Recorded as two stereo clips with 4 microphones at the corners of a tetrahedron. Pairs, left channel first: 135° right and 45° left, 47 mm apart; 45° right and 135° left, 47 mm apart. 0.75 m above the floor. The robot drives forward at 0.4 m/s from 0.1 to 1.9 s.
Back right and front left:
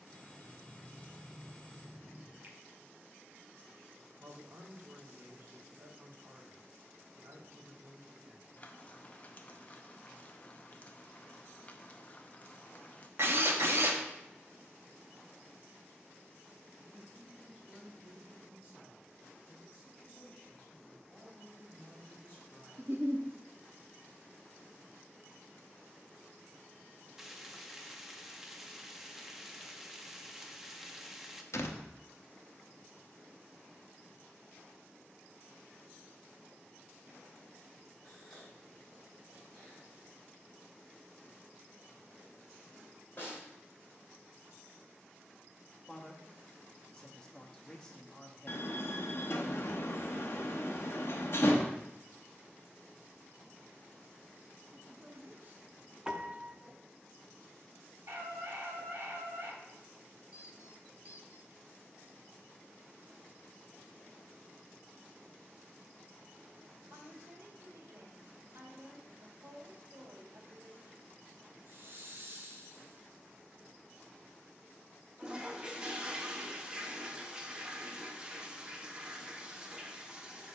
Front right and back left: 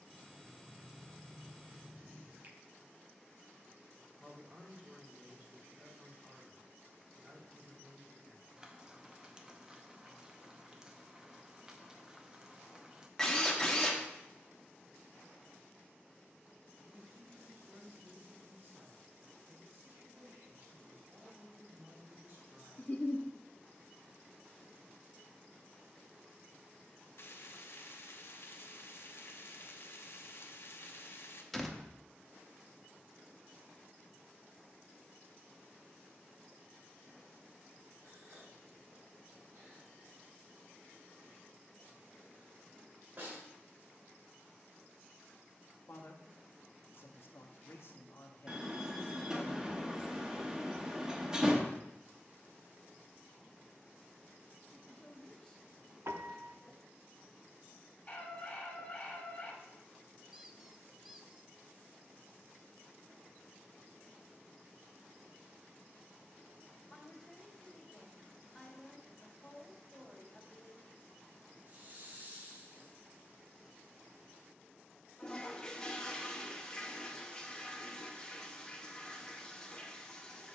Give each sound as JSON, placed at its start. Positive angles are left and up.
{"t": 0.1, "sound": "breathing", "azimuth_deg": 160, "distance_m": 0.5}
{"t": 2.4, "sound": "a finger snap", "azimuth_deg": 95, "distance_m": 1.2}
{"t": 4.2, "sound": "a man speaking", "azimuth_deg": 75, "distance_m": 2.0}
{"t": 8.6, "sound": "frying", "azimuth_deg": -170, "distance_m": 0.7}
{"t": 13.2, "sound": "a drill", "azimuth_deg": 35, "distance_m": 1.2}
{"t": 16.8, "sound": "a man speaking", "azimuth_deg": 165, "distance_m": 4.0}
{"t": 22.8, "sound": "a giggle", "azimuth_deg": 10, "distance_m": 0.7}
{"t": 27.2, "sound": "frying", "azimuth_deg": -35, "distance_m": 0.7}
{"t": 31.5, "sound": "a door slam", "azimuth_deg": -135, "distance_m": 0.8}
{"t": 38.0, "sound": "a gasp", "azimuth_deg": 155, "distance_m": 4.0}
{"t": 43.2, "sound": "a snare drum", "azimuth_deg": 170, "distance_m": 3.5}
{"t": 45.9, "sound": "a man speaking", "azimuth_deg": -60, "distance_m": 1.0}
{"t": 48.5, "sound": "a door slam", "azimuth_deg": -155, "distance_m": 0.9}
{"t": 54.7, "sound": "a man speaking", "azimuth_deg": 30, "distance_m": 0.8}
{"t": 56.1, "sound": "a piano", "azimuth_deg": 120, "distance_m": 0.7}
{"t": 58.1, "sound": "a scream", "azimuth_deg": 20, "distance_m": 2.0}
{"t": 60.3, "sound": "a squeak", "azimuth_deg": -145, "distance_m": 0.5}
{"t": 66.9, "sound": "a woman speaking", "azimuth_deg": 40, "distance_m": 2.5}
{"t": 71.7, "sound": "a hiss", "azimuth_deg": 85, "distance_m": 1.9}
{"t": 75.2, "sound": "a toilet flushing", "azimuth_deg": 5, "distance_m": 0.8}